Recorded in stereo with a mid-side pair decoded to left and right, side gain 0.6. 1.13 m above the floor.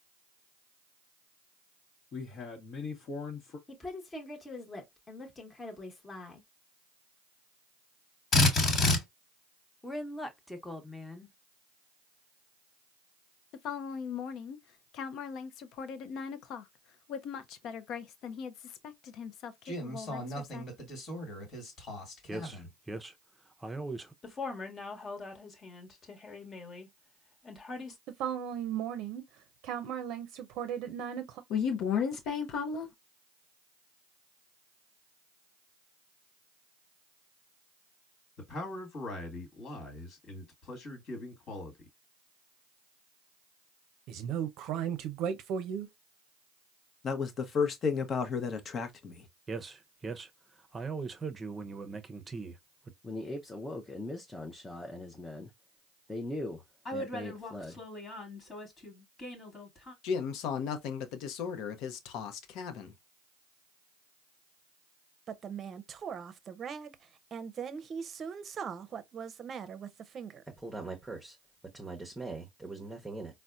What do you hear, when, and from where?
2.1 s a man speaking: 55° left, 1.1 m
3.7 s a woman speaking: 25° left, 1.1 m
8.3 s a drill: 45° left, 1.5 m
9.8 s a woman speaking: 10° left, 0.9 m
13.5 s a woman speaking: 60° left, 0.6 m
19.6 s a man speaking: 50° left, 1.6 m
22.3 s a man speaking: 10° right, 0.6 m
24.2 s a woman speaking: 40° left, 1.3 m
28.1 s a woman speaking: 65° right, 0.5 m
31.5 s a woman speaking: 70° left, 0.7 m
38.4 s a man speaking: 55° left, 1.7 m
44.1 s a man speaking: 65° right, 0.5 m
47.0 s a man speaking: 45° left, 0.8 m
49.5 s a man speaking: 20° right, 0.7 m
53.0 s a man speaking: 15° left, 0.6 m
56.9 s a woman speaking: 40° left, 1.5 m
60.0 s a man speaking: 70° left, 0.7 m
65.3 s a woman speaking: 40° right, 0.6 m
70.5 s a man speaking: 5° right, 0.8 m